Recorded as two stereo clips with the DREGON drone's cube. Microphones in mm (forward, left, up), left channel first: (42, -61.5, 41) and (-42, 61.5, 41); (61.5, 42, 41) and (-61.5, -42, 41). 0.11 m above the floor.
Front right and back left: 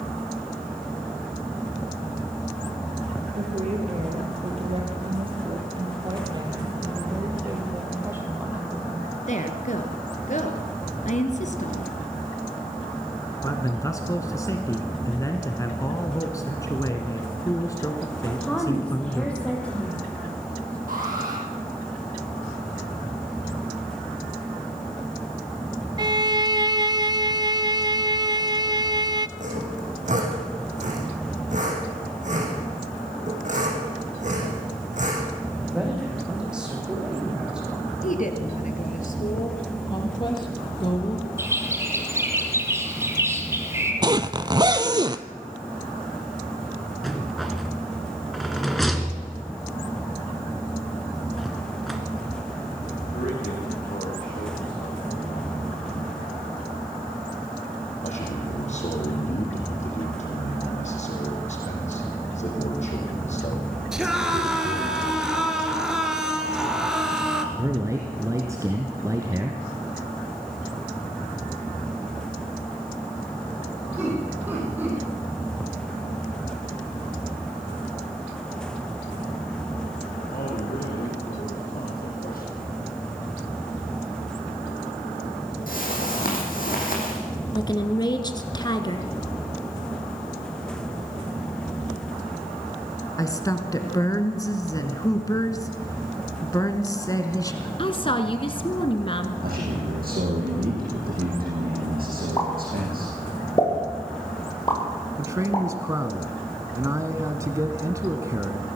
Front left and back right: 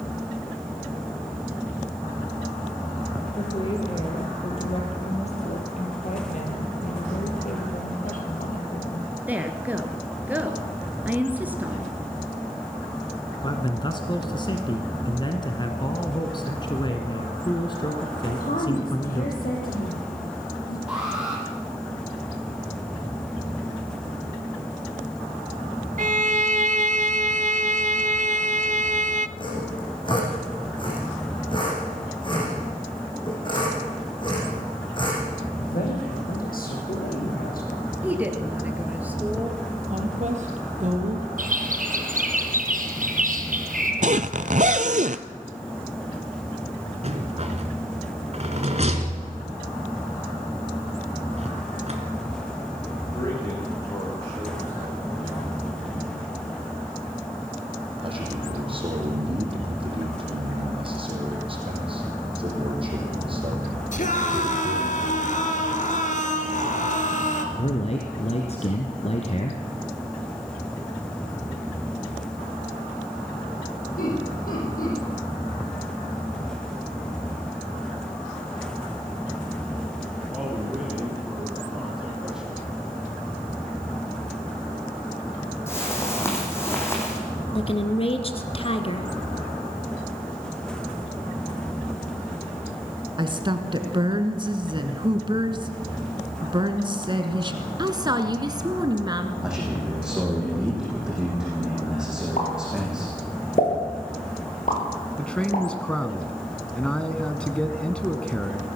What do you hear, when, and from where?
3.4 s a woman speaking: 90° left, 4 m; by 9.1 s 45° left, 4.5 m
9.3 s a woman speaking: 70° right, 2.5 m
13.4 s a man speaking: straight ahead, 1.5 m
18.3 s a woman speaking: 25° left, 5 m
20.9 s an alarm: 130° left, 7 m
26.0 s a violin: 175° right, 0.5 m
29.4 s sawing: 90° left, 6 m
35.6 s a man speaking: 40° left, 6.5 m
38.0 s a woman speaking: 70° right, 3.5 m
39.9 s a woman speaking: 110° right, 5 m
41.4 s a bird: 165° right, 2.5 m
44.0 s a zipper: 175° right, 0.7 m
47.0 s a rattle: 145° right, 2.5 m
53.1 s a man speaking: 35° right, 9 m
58.0 s a man speaking: 95° right, 5 m
63.9 s a scream: 40° left, 2 m
67.5 s a man speaking: 60° left, 1.9 m
74.0 s laughter: 45° left, 7 m
80.3 s a man speaking: 60° right, 6.5 m
85.7 s a whoosh: 40° right, 5 m
87.5 s a woman speaking: straight ahead, 1.8 m
93.2 s a woman speaking: 110° right, 1.9 m
97.8 s a woman speaking: 95° right, 1.8 m
99.4 s a man speaking: 130° left, 7 m
102.4 s a pop: 5° left, 8 m
105.2 s a man speaking: 105° left, 1.1 m